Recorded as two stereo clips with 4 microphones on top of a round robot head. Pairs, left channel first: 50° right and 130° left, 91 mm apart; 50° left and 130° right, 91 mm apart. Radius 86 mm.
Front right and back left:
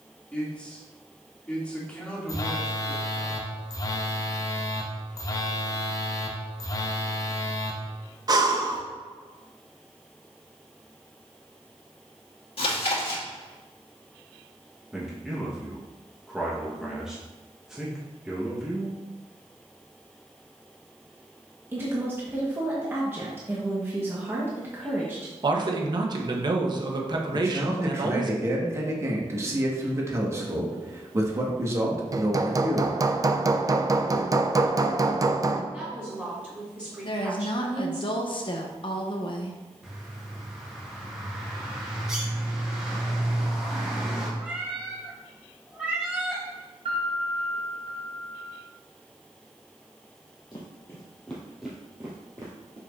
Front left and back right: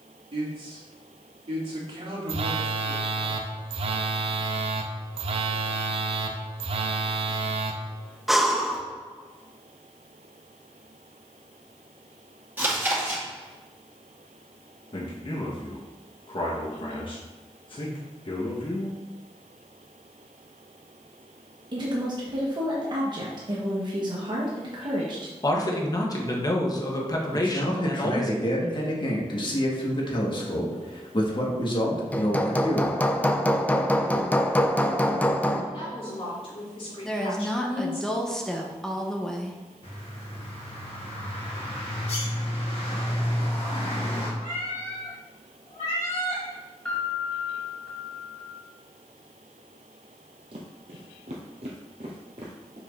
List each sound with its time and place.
0.3 s a man speaking: 125° right, 2 m
2.3 s a phone buzzing: 105° right, 0.5 m
8.3 s breathing: 145° left, 1.0 m
12.6 s chewing: 60° right, 2 m
14.9 s a man speaking: 50° left, 1.3 m
21.7 s a woman speaking: 165° right, 1.4 m
25.4 s a man speaking: 95° left, 1.1 m
27.3 s a man speaking: 75° left, 1.6 m
32.1 s hammering: 115° left, 0.6 m
35.7 s a woman speaking: 60° left, 3 m
37.0 s a woman speaking: 35° right, 1.0 m
39.8 s a bird: 45° left, 1.8 m
44.4 s a cat meowing: 50° left, 2.5 m
46.9 s a piano: 130° left, 2 m
50.5 s footsteps: 100° right, 1.8 m; by 52.8 s straight behind, 2.0 m